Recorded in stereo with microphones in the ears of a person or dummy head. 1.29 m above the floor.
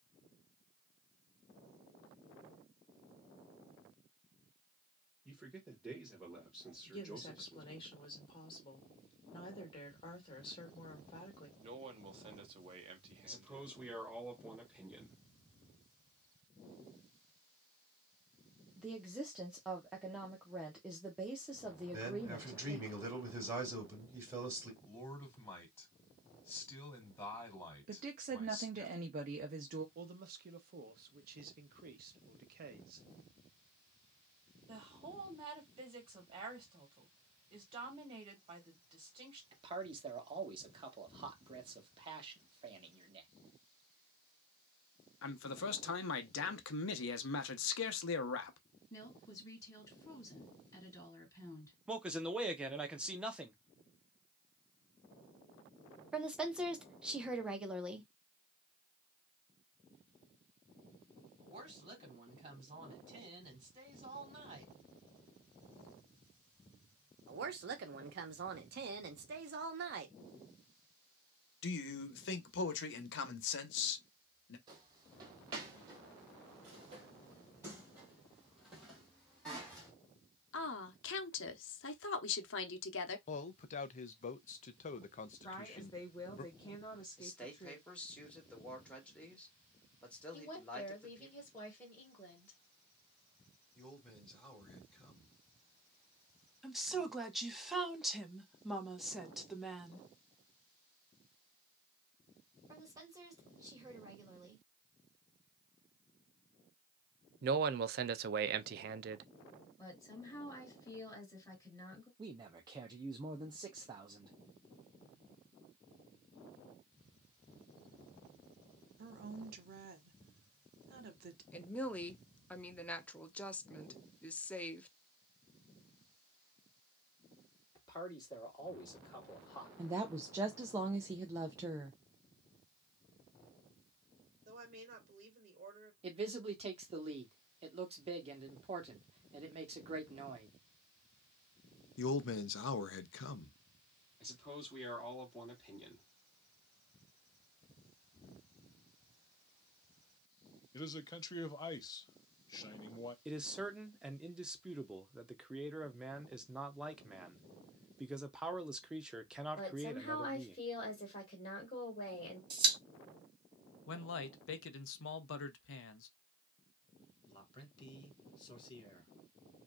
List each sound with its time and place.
5.2 s a man speaking: 5° right (ahead or behind), 1.6 m
6.8 s a woman speaking: 30° left (ahead or behind), 1.9 m
11.6 s a man speaking: 35° right (ahead or behind), 1.2 m
13.2 s a man speaking: 10° right (ahead or behind), 1.4 m
18.8 s a woman speaking: 5° right (ahead or behind), 0.8 m
21.9 s a man speaking: 20° right (ahead or behind), 2.5 m
24.8 s a man speaking: 15° left (ahead or behind), 2.5 m
27.9 s a woman speaking: 50° right (ahead or behind), 0.8 m
29.9 s a man speaking: 55° right (ahead or behind), 0.9 m
34.7 s a woman speaking: 30° right (ahead or behind), 1.7 m
39.5 s a man speaking: 30° right (ahead or behind), 1.4 m
45.2 s a man speaking: 75° left (ahead or behind), 0.8 m
48.9 s a woman speaking: 20° left (ahead or behind), 2.5 m
51.9 s a man speaking: 10° right (ahead or behind), 0.8 m
56.1 s a woman speaking: 5° right (ahead or behind), 1.0 m
61.4 s a woman speaking: 30° right (ahead or behind), 2.5 m
67.3 s a woman speaking: 65° right (ahead or behind), 1.0 m
71.6 s a man speaking: 65° left (ahead or behind), 1.1 m
74.7 s footsteps: 25° right (ahead or behind), 1.9 m; by 79.9 s 5° left (ahead or behind), 2.5 m
80.5 s a woman speaking: 65° left (ahead or behind), 0.9 m
83.3 s a man speaking: 40° left (ahead or behind), 0.6 m
85.4 s a woman speaking: 25° left (ahead or behind), 1.1 m
87.2 s a man speaking: 5° left (ahead or behind), 1.9 m
90.3 s a woman speaking: 10° left (ahead or behind), 1.7 m
93.8 s a man speaking: 5° left (ahead or behind), 2.5 m
96.6 s a woman speaking: centre (ahead or behind), 1.1 m
102.7 s a woman speaking: 20° right (ahead or behind), 2.5 m
107.4 s a man speaking: 55° right (ahead or behind), 0.5 m
109.8 s a woman speaking: 20° left (ahead or behind), 2.5 m
112.2 s a man speaking: 25° right (ahead or behind), 0.6 m
119.0 s a woman speaking: 60° right (ahead or behind), 1.5 m
121.5 s a woman speaking: 5° left (ahead or behind), 0.6 m
127.8 s a man speaking: 20° left (ahead or behind), 1.9 m
129.8 s a woman speaking: 20° right (ahead or behind), 0.7 m
134.4 s a woman speaking: 45° right (ahead or behind), 1.5 m
136.0 s a man speaking: 35° right (ahead or behind), 1.2 m
142.0 s a man speaking: 75° left (ahead or behind), 0.6 m
144.2 s a man speaking: centre (ahead or behind), 2 m
150.7 s a man speaking: 25° left (ahead or behind), 0.7 m
153.2 s a man speaking: 10° right (ahead or behind), 0.5 m
159.6 s a woman speaking: 30° left (ahead or behind), 2 m
162.5 s a pop: 30° right (ahead or behind), 1.5 m
163.9 s a man speaking: 80° left, 0.6 m
167.3 s a man speaking: 30° left (ahead or behind), 2.0 m